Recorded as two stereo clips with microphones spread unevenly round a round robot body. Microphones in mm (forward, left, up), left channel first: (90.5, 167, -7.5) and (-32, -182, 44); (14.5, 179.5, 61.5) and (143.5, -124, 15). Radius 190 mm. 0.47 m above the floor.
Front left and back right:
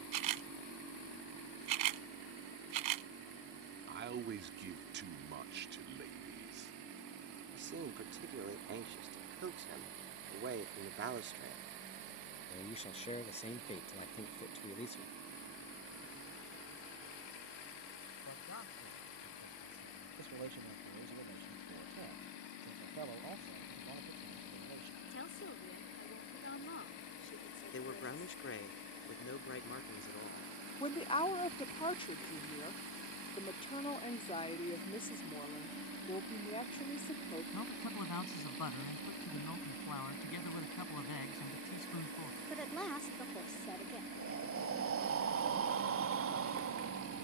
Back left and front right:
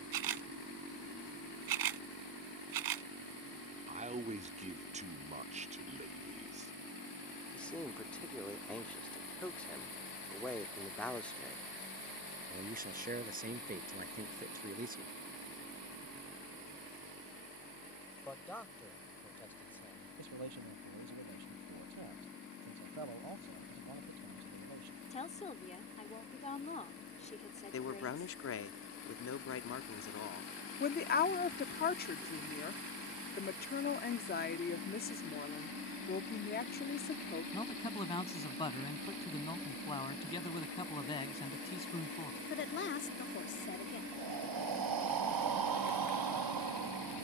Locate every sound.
0.1 s a camera shutter: 95° right
3.9 s a man speaking: 65° right
7.5 s a man speaking: 150° right
12.5 s a man speaking: 5° right
18.2 s a man speaking: 25° left
20.2 s a man speaking: 85° right
25.1 s a woman speaking: 40° left
27.7 s a man speaking: 80° left
30.8 s a woman speaking: 85° left
37.5 s a man speaking: 40° left
42.5 s a woman speaking: 140° left
44.1 s breathing: 55° right